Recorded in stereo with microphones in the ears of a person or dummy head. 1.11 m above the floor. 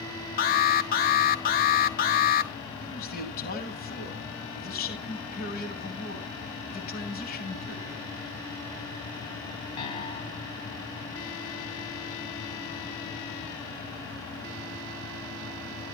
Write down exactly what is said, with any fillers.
was the entire floor of the second period of the war, the transition period.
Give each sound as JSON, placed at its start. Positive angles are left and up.
{"t": 0.4, "sound": "an alarm", "side_deg": 45, "distance_m": 1.4}
{"t": 2.8, "sound": "a man speaking", "side_deg": 45, "distance_m": 9.5}
{"t": 9.8, "sound": "a piano", "side_deg": 25, "distance_m": 2.0}